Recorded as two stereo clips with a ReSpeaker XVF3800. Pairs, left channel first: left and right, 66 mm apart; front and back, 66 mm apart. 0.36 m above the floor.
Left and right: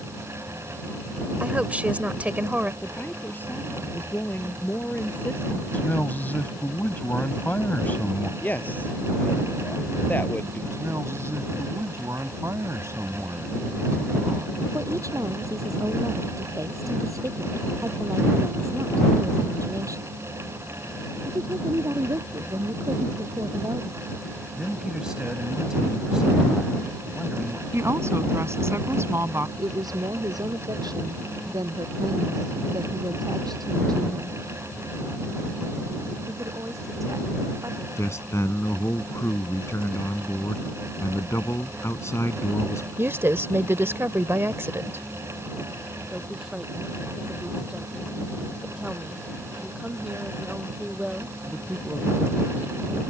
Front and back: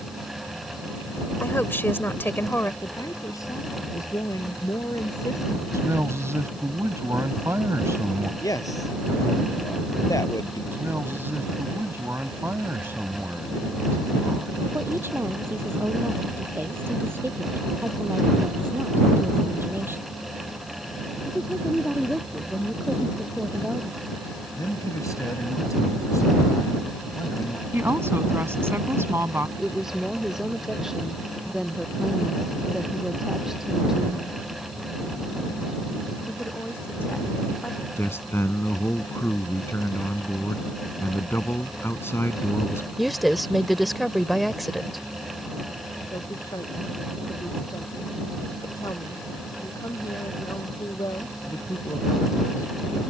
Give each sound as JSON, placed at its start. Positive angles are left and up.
{"t": 1.4, "sound": "a woman speaking", "azimuth_deg": -35}
{"t": 2.8, "sound": "a woman speaking", "azimuth_deg": 30}
{"t": 5.7, "sound": "a man speaking", "azimuth_deg": 145}
{"t": 8.4, "sound": "a man speaking", "azimuth_deg": 25}
{"t": 10.7, "sound": "a man speaking", "azimuth_deg": -125}
{"t": 14.7, "sound": "a woman speaking", "azimuth_deg": -125}
{"t": 21.2, "sound": "a woman speaking", "azimuth_deg": -95}
{"t": 24.5, "sound": "a man speaking", "azimuth_deg": -15}
{"t": 27.7, "sound": "a woman speaking", "azimuth_deg": -130}
{"t": 29.6, "sound": "a woman speaking", "azimuth_deg": -95}
{"t": 36.3, "sound": "a woman speaking", "azimuth_deg": -55}
{"t": 38.0, "sound": "a man speaking", "azimuth_deg": 50}
{"t": 43.0, "sound": "a woman speaking", "azimuth_deg": -90}
{"t": 46.1, "sound": "a woman speaking", "azimuth_deg": -10}
{"t": 51.5, "sound": "a man speaking", "azimuth_deg": -30}